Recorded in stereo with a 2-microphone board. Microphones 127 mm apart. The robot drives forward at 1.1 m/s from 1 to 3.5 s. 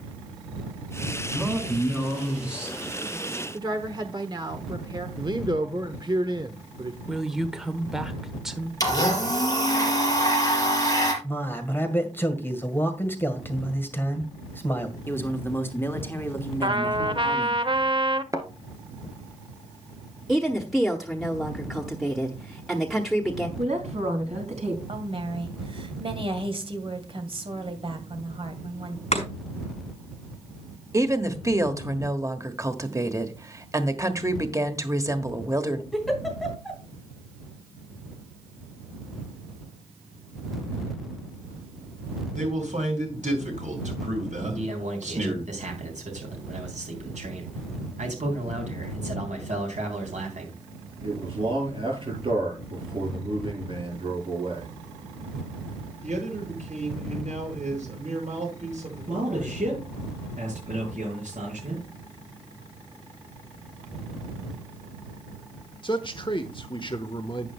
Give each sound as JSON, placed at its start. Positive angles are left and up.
{"t": 1.3, "sound": "a man speaking", "side_deg": -10, "distance_m": 4.0}
{"t": 3.5, "sound": "a woman speaking", "side_deg": -35, "distance_m": 1.1}
{"t": 5.2, "sound": "a man speaking", "side_deg": -35, "distance_m": 0.9}
{"t": 7.1, "sound": "a woman speaking", "side_deg": -5, "distance_m": 1.3}
{"t": 8.8, "sound": "a blender", "side_deg": 30, "distance_m": 4.0}
{"t": 11.2, "sound": "a man speaking", "side_deg": 15, "distance_m": 1.9}
{"t": 15.1, "sound": "a man speaking", "side_deg": 20, "distance_m": 1.3}
{"t": 16.6, "sound": "a trumpet", "side_deg": -40, "distance_m": 0.6}
{"t": 18.3, "sound": "a thud", "side_deg": -25, "distance_m": 1.2}
{"t": 20.3, "sound": "a woman speaking", "side_deg": 0, "distance_m": 1.2}
{"t": 23.6, "sound": "a woman speaking", "side_deg": -65, "distance_m": 3.5}
{"t": 24.9, "sound": "a woman speaking", "side_deg": -45, "distance_m": 2.0}
{"t": 29.1, "sound": "chopping", "side_deg": 60, "distance_m": 5.0}
{"t": 30.9, "sound": "a woman speaking", "side_deg": -25, "distance_m": 1.3}
{"t": 35.9, "sound": "a giggle", "side_deg": 0, "distance_m": 3.0}
{"t": 42.4, "sound": "a man speaking", "side_deg": -75, "distance_m": 5.0}
{"t": 44.4, "sound": "a man speaking", "side_deg": -70, "distance_m": 4.0}
{"t": 51.0, "sound": "a man speaking", "side_deg": -45, "distance_m": 7.5}
{"t": 56.0, "sound": "a man speaking", "side_deg": -70, "distance_m": 9.0}
{"t": 59.1, "sound": "a man speaking", "side_deg": -80, "distance_m": 7.0}
{"t": 65.8, "sound": "a man speaking", "side_deg": 40, "distance_m": 0.9}